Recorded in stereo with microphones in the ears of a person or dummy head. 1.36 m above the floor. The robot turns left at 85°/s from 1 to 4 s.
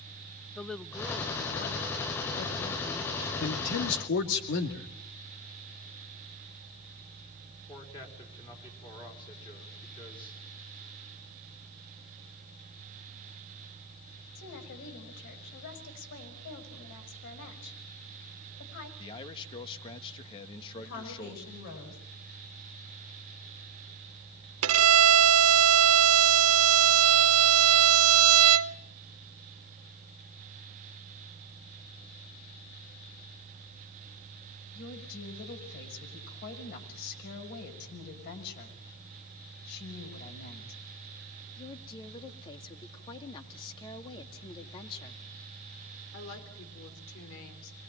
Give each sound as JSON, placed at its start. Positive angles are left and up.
{"t": 0.6, "sound": "a woman speaking", "azimuth_deg": 175, "distance_m": 0.5}
{"t": 3.4, "sound": "a man speaking", "azimuth_deg": 115, "distance_m": 2.5}
{"t": 7.7, "sound": "a man speaking", "side_deg": 25, "distance_m": 5.0}
{"t": 14.3, "sound": "a woman speaking", "side_deg": 70, "distance_m": 6.5}
{"t": 19.0, "sound": "a man speaking", "side_deg": 30, "distance_m": 1.6}
{"t": 20.8, "sound": "a woman speaking", "side_deg": 65, "distance_m": 6.0}
{"t": 24.6, "sound": "a violin", "side_deg": -85, "distance_m": 0.8}
{"t": 34.8, "sound": "a woman speaking", "side_deg": 55, "distance_m": 6.5}
{"t": 41.6, "sound": "a woman speaking", "side_deg": 30, "distance_m": 2.5}
{"t": 46.1, "sound": "a woman speaking", "side_deg": 80, "distance_m": 5.5}